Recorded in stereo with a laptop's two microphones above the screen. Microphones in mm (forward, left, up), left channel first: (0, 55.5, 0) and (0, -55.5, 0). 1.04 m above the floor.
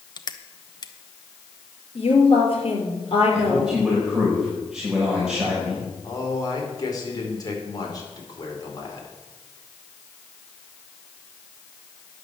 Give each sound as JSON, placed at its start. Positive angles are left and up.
{"t": 0.2, "sound": "crushing", "side_deg": 40, "distance_m": 0.8}
{"t": 1.9, "sound": "a woman speaking", "side_deg": 60, "distance_m": 4.0}
{"t": 3.3, "sound": "a man speaking", "side_deg": -5, "distance_m": 5.5}
{"t": 6.0, "sound": "a man speaking", "side_deg": 35, "distance_m": 4.0}